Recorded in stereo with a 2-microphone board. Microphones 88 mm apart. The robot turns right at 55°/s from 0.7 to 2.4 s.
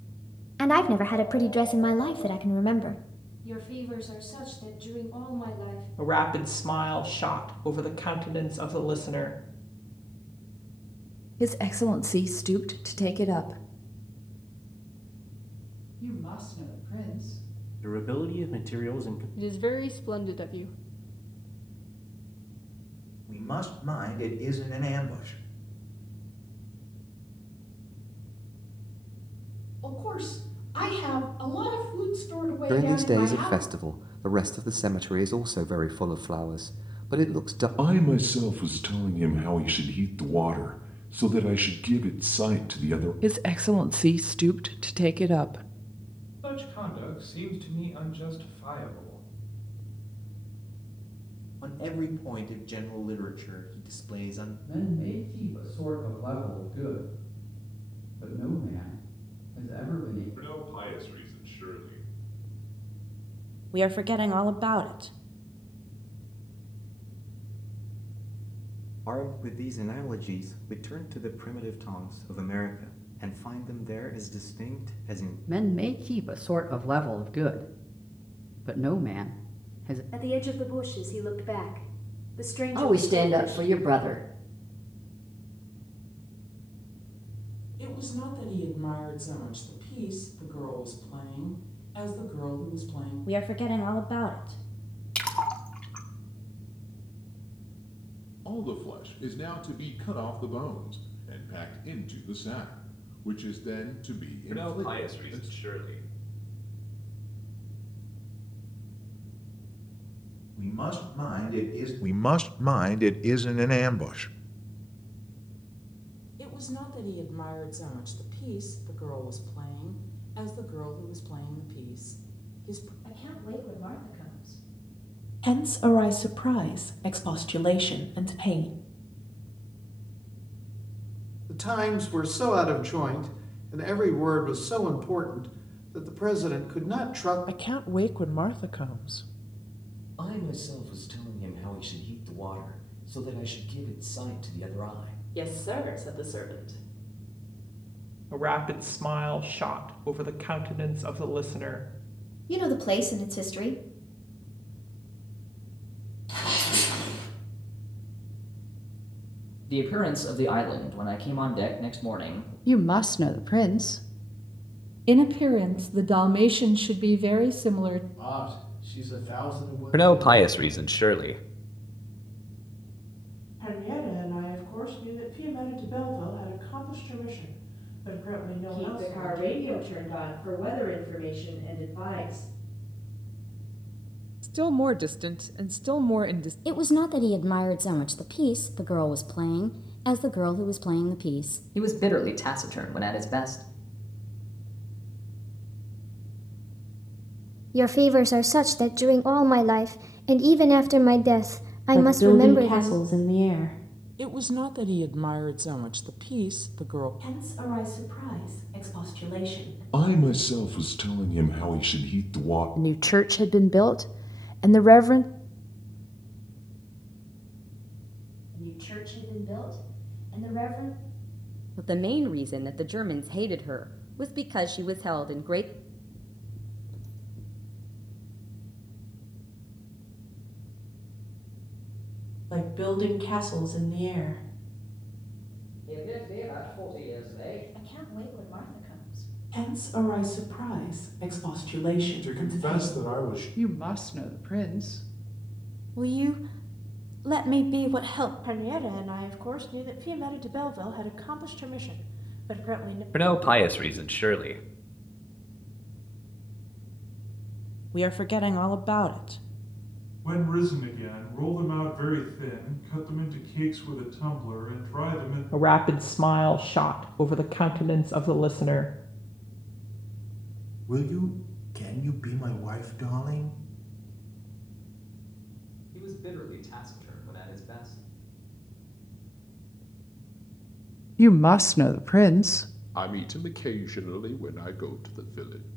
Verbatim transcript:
And I've never had a pretty dress in my life that I can remember. Your favors are such that during all my life... A rapid smile shot over the countenance of the listener. His Excellency stooped to take it up. You must know the prince. Durability of materials and... It is very splendid of you. We must mind it isn't an ambush. Of course, I have a lot of food stored away. During these days of festival, the rest of the cemetery is also very full of flowers, but it looks dark. I myself was telling him how he should heat the water, so that I should give its sight to the other... His Excellency stooped to take it up. Such conduct seems to me unjustifiable. On every point of general literature, he displays un... Men may keep a sort of level of good, but no man has ever been able... For no pious reason, surely. We are forgetting all about it. Armed with these analogies, we turn to the primitive tongues of America and find them there as distinct as in... Men may keep a sort of level of good, but no man has... At the edge of the bushes, he looked back. The stranger... Always stand up for your brother. It was not that he admired so much the piece the girl was playing, as the girl who was playing... We are forgetting all about it. All the flesh is now to be cut off the bones and packed into the sack, which is then to be... For no pious reason, surely. We must mind it is... We must mind it isn't an ambush. It was not that he admired so much the piece the girl was playing, as the girl who was playing the piece. His... I can't wait when Martha comes. Hence arise surprise, expostulation, and pain. The times were so out of joint, and every word was so important, that the president could not trust... I can't wake when Martha comes. I myself was telling him how he should heat the water, so that I should give its sight to the other eye. Yes, sir, said the servant. A rapid smile shot over the countenance of the listener. You know the place and its history. The appearance of the island when I came on deck next morning... You must know the prince. In appearance, the Dalmatian should be very similar... Ah, she's a thousand... For no pious reason, surely. Henrietta and I, of course, knew that Fiametta de Belleville had accomplished her mission, but apparently no one else... Keep the car radio turned on for weather information and advice. Still more distant, and still more indistinct. It was not that he admired so much the piece the girl was playing, as the girl who was playing the piece. He was bitterly taciturn when at his best. Your favors are such that during all my life, and even after my death, I like must remember castles them. In the air. It was not that he admired so much the piece the girl... Hence arise surprise, expostulation. I myself was telling him how he should heat the water. A new church had been built, and the Reverend... A new church had been built, and the Reverend... But the main reason that the Germans hated her was because she was held in great... Like building castles in the air. He appeared to be about forty years of age. I can't wait when Martha comes. Hence arise surprise, expostulation. To confess that I was... You must know the prince. Will you let me be what help? Henrietta and I, of course, knew that Fiametta de Belleville had accomplished her mission, but apparently no... For no pious reason, surely. We are forgetting all about it. When risen again, roll them out very thin, cut them into cakes with a tumbler, and dry them in... A rapid smile shot over the countenance of the listener. Will you, can you be my wife, darling? He was bitterly taciturn when at his best. You must know the prince. I meet him occasionally when I go to the village.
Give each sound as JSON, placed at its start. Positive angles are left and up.
{"t": 0.6, "sound": "a woman speaking", "azimuth_deg": 5, "distance_m": 1.3}
{"t": 3.4, "sound": "a woman speaking", "side_deg": 85, "distance_m": 7.5}
{"t": 6.0, "sound": "a woman speaking", "side_deg": 55, "distance_m": 2.5}
{"t": 11.4, "sound": "a woman speaking", "side_deg": 35, "distance_m": 1.2}
{"t": 16.0, "sound": "a woman speaking", "side_deg": 85, "distance_m": 6.0}
{"t": 17.8, "sound": "a man speaking", "side_deg": 30, "distance_m": 2.0}
{"t": 19.4, "sound": "a woman speaking", "side_deg": 60, "distance_m": 0.9}
{"t": 23.3, "sound": "a man speaking", "side_deg": 40, "distance_m": 3.5}
{"t": 29.8, "sound": "a woman speaking", "side_deg": 85, "distance_m": 7.0}
{"t": 32.7, "sound": "a man speaking", "side_deg": -55, "distance_m": 0.9}
{"t": 37.8, "sound": "a man speaking", "side_deg": -20, "distance_m": 1.8}
{"t": 43.2, "sound": "a woman speaking", "side_deg": -15, "distance_m": 0.5}
{"t": 46.4, "sound": "a man speaking", "side_deg": 75, "distance_m": 5.0}
{"t": 51.6, "sound": "a man speaking", "side_deg": 65, "distance_m": 2.5}
{"t": 54.6, "sound": "a man speaking", "side_deg": 70, "distance_m": 5.5}
{"t": 60.4, "sound": "a man speaking", "side_deg": 80, "distance_m": 9.0}
{"t": 63.7, "sound": "a woman speaking", "side_deg": -70, "distance_m": 0.9}
{"t": 69.1, "sound": "a man speaking", "side_deg": 30, "distance_m": 1.9}
{"t": 75.5, "sound": "a man speaking", "side_deg": -15, "distance_m": 1.4}
{"t": 80.1, "sound": "a woman speaking", "side_deg": 30, "distance_m": 4.0}
{"t": 82.8, "sound": "a woman speaking", "side_deg": -55, "distance_m": 1.4}
{"t": 87.8, "sound": "a woman speaking", "side_deg": 75, "distance_m": 6.5}
{"t": 93.3, "sound": "a woman speaking", "side_deg": 80, "distance_m": 1.0}
{"t": 95.2, "sound": "a splash", "side_deg": 15, "distance_m": 1.7}
{"t": 98.5, "sound": "a man speaking", "side_deg": 80, "distance_m": 1.5}
{"t": 104.5, "sound": "a man speaking", "side_deg": 55, "distance_m": 3.0}
{"t": 110.6, "sound": "a man speaking", "side_deg": 90, "distance_m": 8.0}
{"t": 112.0, "sound": "a man speaking", "side_deg": 10, "distance_m": 0.6}
{"t": 116.4, "sound": "a woman speaking", "side_deg": 50, "distance_m": 3.0}
{"t": 123.0, "sound": "a woman speaking", "side_deg": 85, "distance_m": 7.0}
{"t": 125.4, "sound": "a woman speaking", "side_deg": 75, "distance_m": 1.7}
{"t": 131.5, "sound": "a man speaking", "side_deg": -5, "distance_m": 3.0}
{"t": 137.5, "sound": "a woman speaking", "side_deg": 65, "distance_m": 0.7}
{"t": 140.2, "sound": "a man speaking", "side_deg": 85, "distance_m": 5.0}
{"t": 145.3, "sound": "a woman speaking", "side_deg": 60, "distance_m": 4.5}
{"t": 148.3, "sound": "a woman speaking", "side_deg": -20, "distance_m": 1.8}
{"t": 152.5, "sound": "a woman speaking", "side_deg": 85, "distance_m": 2.5}
{"t": 156.3, "sound": "a sneeze", "side_deg": 70, "distance_m": 8.5}
{"t": 159.7, "sound": "a man speaking", "side_deg": 80, "distance_m": 2.5}
{"t": 162.7, "sound": "a woman speaking", "side_deg": 50, "distance_m": 0.8}
{"t": 165.1, "sound": "a woman speaking", "side_deg": -80, "distance_m": 1.2}
{"t": 168.2, "sound": "a man speaking", "side_deg": 65, "distance_m": 8.0}
{"t": 169.9, "sound": "a man speaking", "side_deg": 45, "distance_m": 0.6}
{"t": 173.6, "sound": "a woman speaking", "side_deg": 65, "distance_m": 9.0}
{"t": 178.7, "sound": "a woman speaking", "side_deg": 80, "distance_m": 9.5}
{"t": 184.4, "sound": "a woman speaking", "side_deg": -65, "distance_m": 0.5}
{"t": 186.7, "sound": "a woman speaking", "side_deg": 60, "distance_m": 0.6}
{"t": 191.8, "sound": "a man speaking", "side_deg": 40, "distance_m": 1.7}
{"t": 197.7, "sound": "a woman speaking", "side_deg": -40, "distance_m": 0.7}
{"t": 201.9, "sound": "a woman speaking", "side_deg": 65, "distance_m": 1.0}
{"t": 204.2, "sound": "a woman speaking", "side_deg": -60, "distance_m": 0.6}
{"t": 207.2, "sound": "a woman speaking", "side_deg": 85, "distance_m": 9.5}
{"t": 209.9, "sound": "a man speaking", "side_deg": 80, "distance_m": 1.8}
{"t": 212.8, "sound": "a woman speaking", "side_deg": 45, "distance_m": 0.5}
{"t": 218.5, "sound": "a woman speaking", "side_deg": 55, "distance_m": 10.0}
{"t": 221.8, "sound": "a woman speaking", "side_deg": -50, "distance_m": 0.6}
{"t": 225.7, "sound": "footsteps", "side_deg": -40, "distance_m": 2.5}
{"t": 232.5, "sound": "a woman speaking", "side_deg": 75, "distance_m": 5.0}
{"t": 235.9, "sound": "a man speaking", "side_deg": 80, "distance_m": 5.0}
{"t": 237.7, "sound": "a woman speaking", "side_deg": 85, "distance_m": 7.5}
{"t": 239.5, "sound": "a woman speaking", "side_deg": 70, "distance_m": 5.5}
{"t": 242.2, "sound": "a man speaking", "side_deg": 85, "distance_m": 5.0}
{"t": 243.6, "sound": "a woman speaking", "side_deg": 10, "distance_m": 2.0}
{"t": 246.0, "sound": "a woman speaking", "side_deg": -60, "distance_m": 1.1}
{"t": 248.4, "sound": "a woman speaking", "side_deg": -50, "distance_m": 1.7}
{"t": 253.1, "sound": "a man speaking", "side_deg": 20, "distance_m": 1.1}
{"t": 257.9, "sound": "a woman speaking", "side_deg": 85, "distance_m": 0.6}
{"t": 260.2, "sound": "a man speaking", "side_deg": 55, "distance_m": 8.5}
{"t": 265.5, "sound": "a woman speaking", "side_deg": 75, "distance_m": 0.7}
{"t": 270.9, "sound": "a man speaking", "side_deg": 40, "distance_m": 3.0}
{"t": 275.9, "sound": "a man speaking", "side_deg": 50, "distance_m": 5.0}
{"t": 281.2, "sound": "a woman speaking", "side_deg": 30, "distance_m": 0.5}
{"t": 282.9, "sound": "a man speaking", "side_deg": 45, "distance_m": 1.0}